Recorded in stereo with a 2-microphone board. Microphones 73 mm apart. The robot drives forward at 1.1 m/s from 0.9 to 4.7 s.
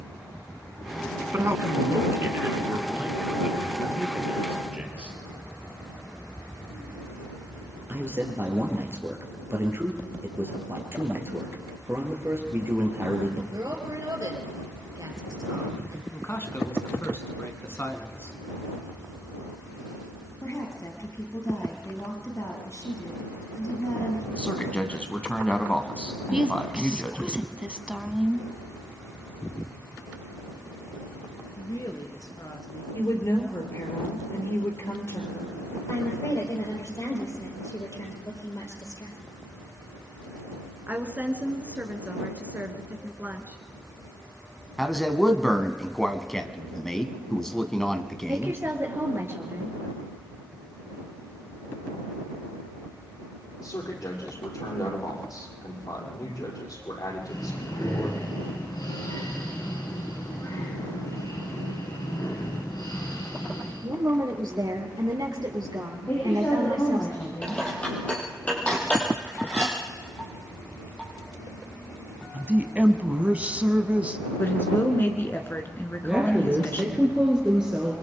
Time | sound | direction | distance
1.3 | a man speaking | 40° right (ahead or behind) | 1.8 m
7.9 | a man speaking | 35° right (ahead or behind) | 4.5 m
13.5 | a woman speaking | 60° right (ahead or behind) | 4 m
16.1 | a man speaking | 35° left (ahead or behind) | 1.9 m
20.4 | a woman speaking | 45° left (ahead or behind) | 5 m
24.3 | a man speaking | 15° left (ahead or behind) | 1.4 m
26.3 | a woman speaking | 15° right (ahead or behind) | 1.1 m
31.6 | a woman speaking | 60° left (ahead or behind) | 2.5 m
32.9 | a woman speaking | 45° left (ahead or behind) | 4 m
35.9 | a woman speaking | 50° left (ahead or behind) | 5 m
40.9 | a woman speaking | 25° right (ahead or behind) | 2 m
44.8 | a man speaking | 10° left (ahead or behind) | 1.6 m
48.3 | a woman speaking | 35° right (ahead or behind) | 3 m
53.6 | a man speaking | 65° left (ahead or behind) | 6.5 m
57.2 | breathing | 80° left | 9.5 m
63.8 | a woman speaking | 65° right (ahead or behind) | 4 m
66.1 | a woman speaking | 50° left (ahead or behind) | 7.5 m
67.4 | dishes clattering | 15° left (ahead or behind) | 4.5 m
72.3 | a woman speaking | 20° right (ahead or behind) | 1.0 m
74.4 | a woman speaking | 30° left (ahead or behind) | 2 m
76.0 | a woman speaking | 10° right (ahead or behind) | 3 m